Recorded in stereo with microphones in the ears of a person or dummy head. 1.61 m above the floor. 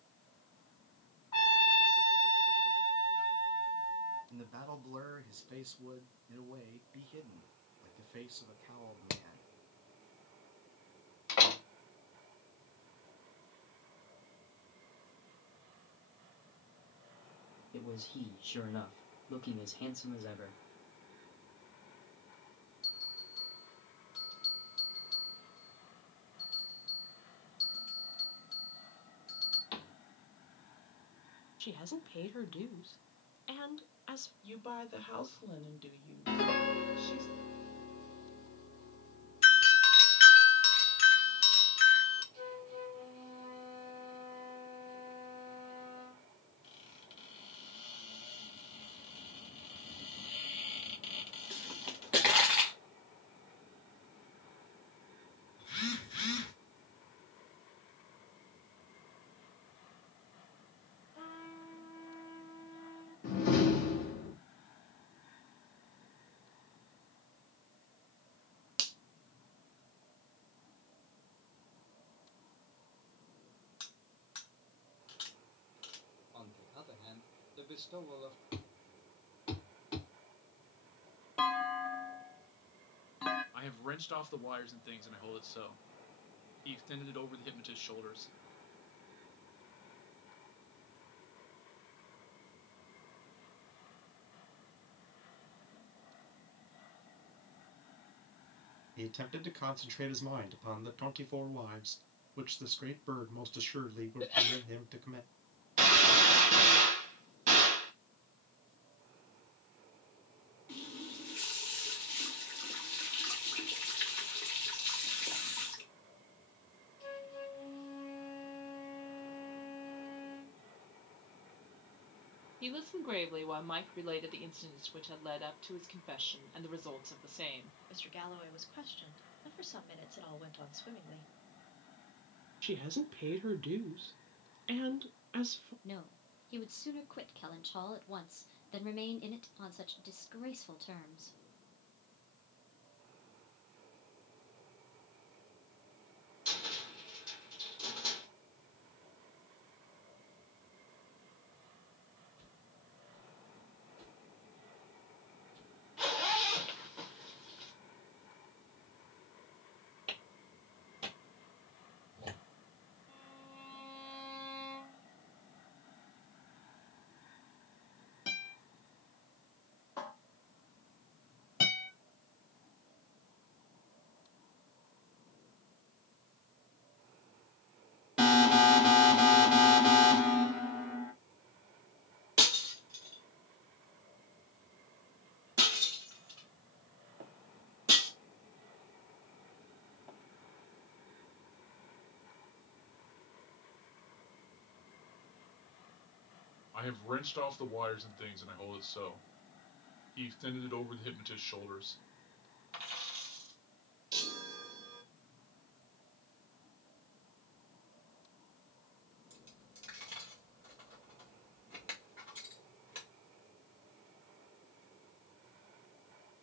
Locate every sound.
1.3 s a trumpet: 15° left (ahead or behind), 1.4 m
4.3 s a man speaking: 65° right (ahead or behind), 0.7 m
9.1 s hammering: 55° left (ahead or behind), 0.5 m
11.3 s a door slam: 70° left (ahead or behind), 1.3 m
17.7 s a man speaking: 75° left (ahead or behind), 1.0 m
22.8 s a bell: centre (ahead or behind), 2 m
29.7 s a cupboard door: 30° left (ahead or behind), 1.3 m
31.6 s a woman speaking: 90° left, 0.7 m
34.4 s a woman speaking: 35° left (ahead or behind), 1.4 m
36.3 s a piano: 50° left (ahead or behind), 1.7 m
39.4 s a doorbell: 35° left (ahead or behind), 0.8 m
42.3 s a flute: 45° right (ahead or behind), 1.9 m
46.6 s a squeak: 35° left (ahead or behind), 1.1 m
51.5 s a pop: 10° right (ahead or behind), 0.9 m
55.6 s a phone buzzing: 25° left (ahead or behind), 0.9 m
61.1 s a trumpet: 45° left (ahead or behind), 1.5 m
63.2 s a door slam: 45° left (ahead or behind), 1.0 m
68.8 s a finger snap: 70° right (ahead or behind), 0.6 m
73.8 s cutlery clinking: 25° left (ahead or behind), 1.4 m
76.3 s a man speaking: 25° right (ahead or behind), 1.3 m
78.5 s a thud: 25° left (ahead or behind), 1.9 m
81.4 s a clunk: 5° left (ahead or behind), 0.6 m
83.5 s a man speaking: 70° left (ahead or behind), 0.8 m
99.0 s a man speaking: 55° right (ahead or behind), 1.1 m
104.2 s a sneeze: 10° left (ahead or behind), 0.7 m
105.8 s a gunshot: 40° right (ahead or behind), 1.6 m
110.7 s a running tap: 15° left (ahead or behind), 1.6 m
117.0 s a flute: 25° left (ahead or behind), 1.3 m
122.6 s a woman speaking: 5° right (ahead or behind), 1.1 m
127.9 s a woman speaking: 50° left (ahead or behind), 1.0 m
132.6 s a woman speaking: 45° right (ahead or behind), 0.6 m
135.8 s a woman speaking: 50° left (ahead or behind), 0.7 m
146.4 s a cupboard door: 5° right (ahead or behind), 2 m
152.4 s a whoosh: 35° right (ahead or behind), 1.0 m
156.0 s a zipper: 5° right (ahead or behind), 0.6 m
160.1 s a clap: 25° right (ahead or behind), 1.9 m
163.1 s a violin: 20° right (ahead or behind), 1.2 m
168.3 s a guitar: 65° left (ahead or behind), 1.3 m
170.0 s a cupboard door: 10° left (ahead or behind), 1.2 m
171.6 s a guitar: 40° left (ahead or behind), 1.9 m
178.2 s an alarm: 5° right (ahead or behind), 2 m
182.4 s breaking glass: 20° right (ahead or behind), 2 m
187.2 s tapping: 45° right (ahead or behind), 0.6 m
190.1 s tapping: 5° right (ahead or behind), 0.8 m
196.7 s a man speaking: 25° left (ahead or behind), 1.4 m
202.7 s a dropped coin: 40° right (ahead or behind), 1.9 m
204.1 s a chime: 20° right (ahead or behind), 0.5 m
209.3 s a dropped coin: 10° right (ahead or behind), 1.8 m